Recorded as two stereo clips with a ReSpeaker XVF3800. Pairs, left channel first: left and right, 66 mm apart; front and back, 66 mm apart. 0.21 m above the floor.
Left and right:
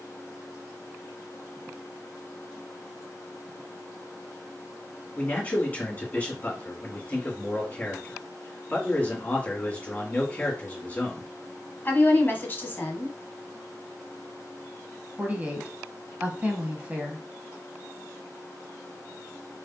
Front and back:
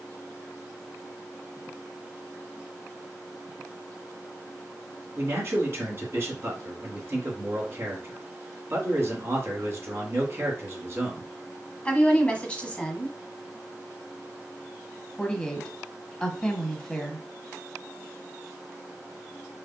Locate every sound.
5.2 s a man speaking: 145° left, 2 m
11.8 s a woman speaking: 60° left, 1.2 m
15.2 s a woman speaking: 70° right, 1.1 m